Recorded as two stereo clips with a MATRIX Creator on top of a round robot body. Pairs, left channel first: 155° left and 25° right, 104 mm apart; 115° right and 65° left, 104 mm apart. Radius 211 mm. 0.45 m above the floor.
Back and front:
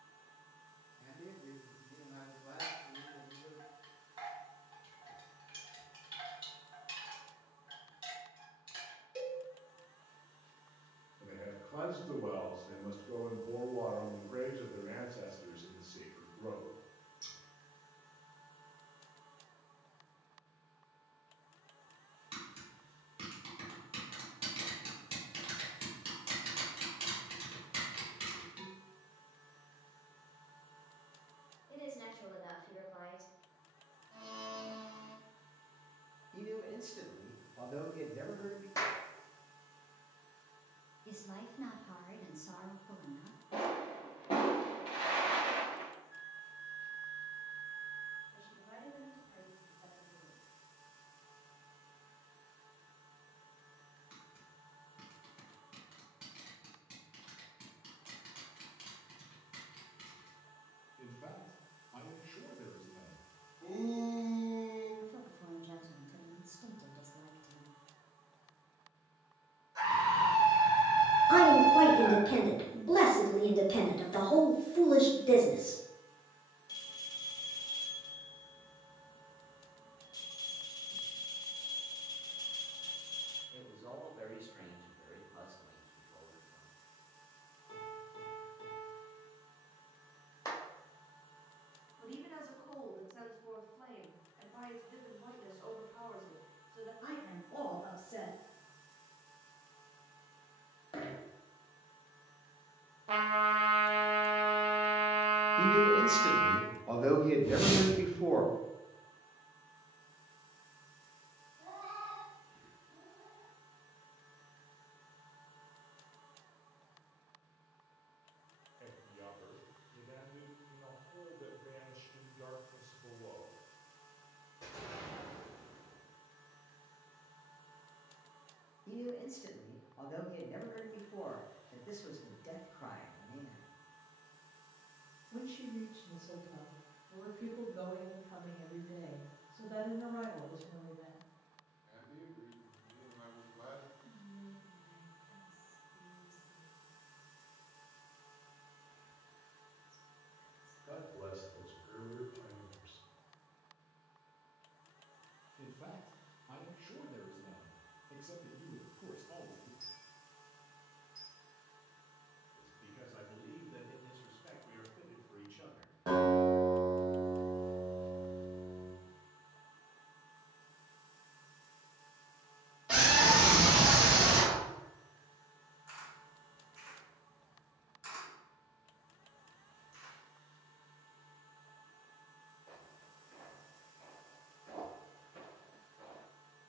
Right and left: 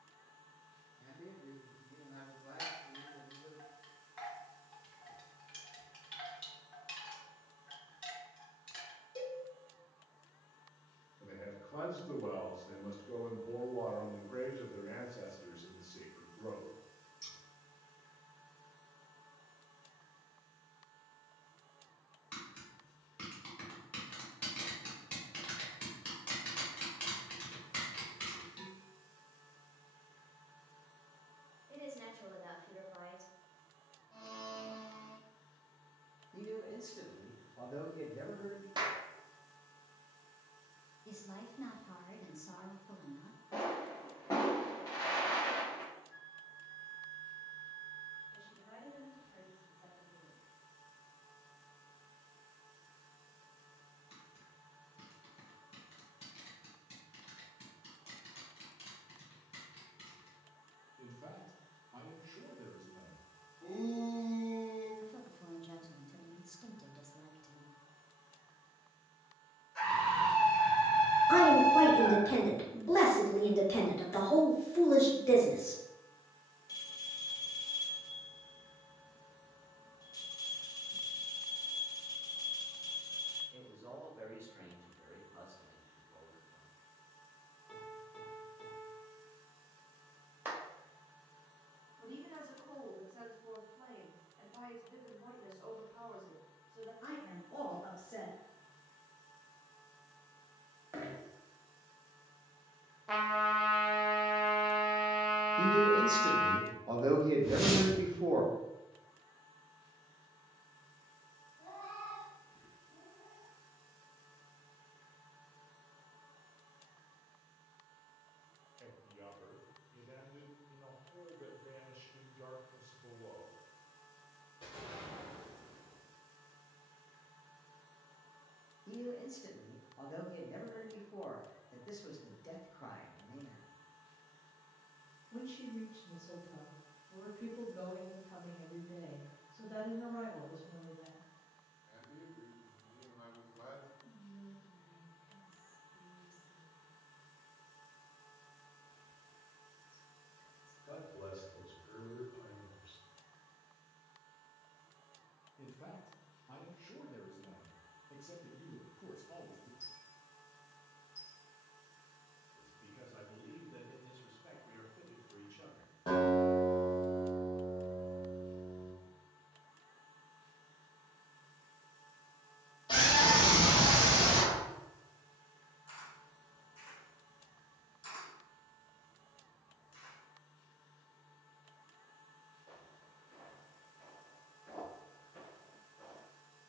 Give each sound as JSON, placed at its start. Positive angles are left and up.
{"t": 1.0, "sound": "a man speaking", "azimuth_deg": -85, "distance_m": 1.0}
{"t": 2.6, "sound": "a chime", "azimuth_deg": -35, "distance_m": 1.9}
{"t": 9.2, "sound": "a cowbell", "azimuth_deg": -100, "distance_m": 1.7}
{"t": 11.2, "sound": "a man speaking", "azimuth_deg": -65, "distance_m": 1.2}
{"t": 17.2, "sound": "scissors", "azimuth_deg": -30, "distance_m": 1.6}
{"t": 22.3, "sound": "tapping", "azimuth_deg": -35, "distance_m": 1.4}
{"t": 28.6, "sound": "dishes clattering", "azimuth_deg": -100, "distance_m": 1.0}
{"t": 31.7, "sound": "a woman speaking", "azimuth_deg": 120, "distance_m": 1.0}
{"t": 34.1, "sound": "a blender", "azimuth_deg": -65, "distance_m": 0.7}
{"t": 36.3, "sound": "a man speaking", "azimuth_deg": -100, "distance_m": 1.2}
{"t": 38.8, "sound": "a clap", "azimuth_deg": 100, "distance_m": 0.7}
{"t": 41.0, "sound": "a woman speaking", "azimuth_deg": -150, "distance_m": 0.8}
{"t": 43.5, "sound": "a pop", "azimuth_deg": -175, "distance_m": 0.5}
{"t": 46.1, "sound": "a flute", "azimuth_deg": -90, "distance_m": 1.8}
{"t": 48.3, "sound": "a woman speaking", "azimuth_deg": -85, "distance_m": 1.8}
{"t": 54.1, "sound": "tapping", "azimuth_deg": -100, "distance_m": 1.8}
{"t": 61.0, "sound": "a man speaking", "azimuth_deg": 85, "distance_m": 1.0}
{"t": 63.6, "sound": "a shout", "azimuth_deg": -100, "distance_m": 2.0}
{"t": 65.0, "sound": "a woman speaking", "azimuth_deg": -35, "distance_m": 0.8}
{"t": 69.8, "sound": "a scream", "azimuth_deg": -35, "distance_m": 1.7}
{"t": 71.3, "sound": "a woman speaking", "azimuth_deg": -175, "distance_m": 1.4}
{"t": 76.7, "sound": "a bell", "azimuth_deg": -160, "distance_m": 0.6}
{"t": 83.5, "sound": "a man speaking", "azimuth_deg": 25, "distance_m": 1.1}
{"t": 87.7, "sound": "a piano", "azimuth_deg": 170, "distance_m": 1.0}
{"t": 90.5, "sound": "a clap", "azimuth_deg": 125, "distance_m": 1.3}
{"t": 92.0, "sound": "a woman speaking", "azimuth_deg": 65, "distance_m": 1.4}
{"t": 97.0, "sound": "a woman speaking", "azimuth_deg": -170, "distance_m": 1.4}
{"t": 100.9, "sound": "a dropped coin", "azimuth_deg": 130, "distance_m": 0.9}
{"t": 103.1, "sound": "a trumpet", "azimuth_deg": -25, "distance_m": 0.5}
{"t": 105.6, "sound": "a man speaking", "azimuth_deg": 55, "distance_m": 0.8}
{"t": 107.4, "sound": "a whoosh", "azimuth_deg": 160, "distance_m": 1.0}
{"t": 111.6, "sound": "a cat meowing", "azimuth_deg": -70, "distance_m": 1.4}
{"t": 118.8, "sound": "a man speaking", "azimuth_deg": 15, "distance_m": 1.1}
{"t": 124.6, "sound": "an explosion", "azimuth_deg": -145, "distance_m": 1.0}
{"t": 128.9, "sound": "a man speaking", "azimuth_deg": -150, "distance_m": 0.9}
{"t": 135.3, "sound": "a woman speaking", "azimuth_deg": -70, "distance_m": 1.5}
{"t": 141.9, "sound": "a man speaking", "azimuth_deg": -60, "distance_m": 1.2}
{"t": 144.0, "sound": "whispering", "azimuth_deg": 180, "distance_m": 1.8}
{"t": 150.8, "sound": "a man speaking", "azimuth_deg": -95, "distance_m": 1.6}
{"t": 155.6, "sound": "a man speaking", "azimuth_deg": -80, "distance_m": 0.8}
{"t": 159.8, "sound": "a dropped coin", "azimuth_deg": -110, "distance_m": 1.0}
{"t": 162.6, "sound": "a man speaking", "azimuth_deg": 35, "distance_m": 1.0}
{"t": 166.1, "sound": "a guitar", "azimuth_deg": -70, "distance_m": 0.9}
{"t": 172.9, "sound": "a scream", "azimuth_deg": -100, "distance_m": 1.7}
{"t": 175.9, "sound": "a camera shutter", "azimuth_deg": -95, "distance_m": 1.9}
{"t": 182.7, "sound": "footsteps", "azimuth_deg": 85, "distance_m": 0.9}